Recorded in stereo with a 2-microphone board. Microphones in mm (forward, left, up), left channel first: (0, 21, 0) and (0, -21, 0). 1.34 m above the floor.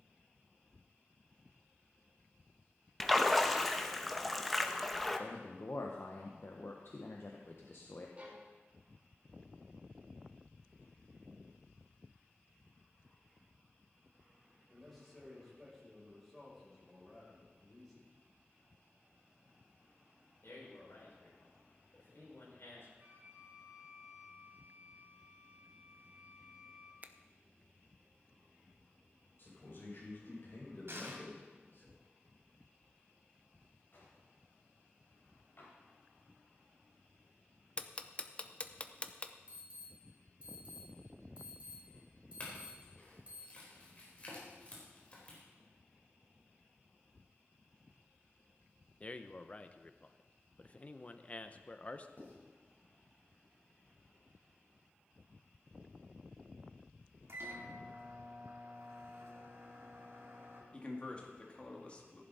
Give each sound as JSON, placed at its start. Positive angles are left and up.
{"t": 3.0, "sound": "a splash", "side_deg": 5, "distance_m": 0.8}
{"t": 5.2, "sound": "a man speaking", "side_deg": 60, "distance_m": 1.1}
{"t": 8.2, "sound": "a violin", "side_deg": -35, "distance_m": 3.5}
{"t": 14.7, "sound": "a man speaking", "side_deg": 5, "distance_m": 7.0}
{"t": 20.4, "sound": "a man speaking", "side_deg": 65, "distance_m": 5.5}
{"t": 23.0, "sound": "a flute", "side_deg": -45, "distance_m": 2.0}
{"t": 27.0, "sound": "a finger snap", "side_deg": -40, "distance_m": 0.6}
{"t": 29.4, "sound": "a man speaking", "side_deg": 55, "distance_m": 5.5}
{"t": 30.9, "sound": "crushing", "side_deg": -60, "distance_m": 2.5}
{"t": 33.9, "sound": "a drawer", "side_deg": 60, "distance_m": 4.0}
{"t": 37.8, "sound": "ticking", "side_deg": 30, "distance_m": 0.6}
{"t": 39.5, "sound": "an alarm", "side_deg": -30, "distance_m": 4.5}
{"t": 42.4, "sound": "a clink", "side_deg": 30, "distance_m": 4.0}
{"t": 49.0, "sound": "a man speaking", "side_deg": 30, "distance_m": 0.7}
{"t": 52.2, "sound": "writing", "side_deg": 45, "distance_m": 4.5}
{"t": 57.3, "sound": "a microwave", "side_deg": -75, "distance_m": 2.0}
{"t": 60.7, "sound": "a man speaking", "side_deg": 25, "distance_m": 2.0}